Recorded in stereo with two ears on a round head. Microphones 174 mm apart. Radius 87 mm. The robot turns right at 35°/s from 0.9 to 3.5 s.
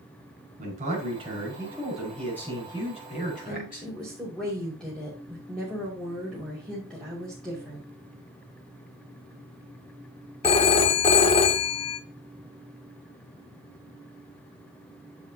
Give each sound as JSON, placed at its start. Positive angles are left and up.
{"t": 0.6, "sound": "a man speaking", "azimuth_deg": -40, "distance_m": 5.0}
{"t": 3.5, "sound": "a woman speaking", "side_deg": 5, "distance_m": 2.5}
{"t": 10.4, "sound": "a phone ringing", "side_deg": 30, "distance_m": 0.6}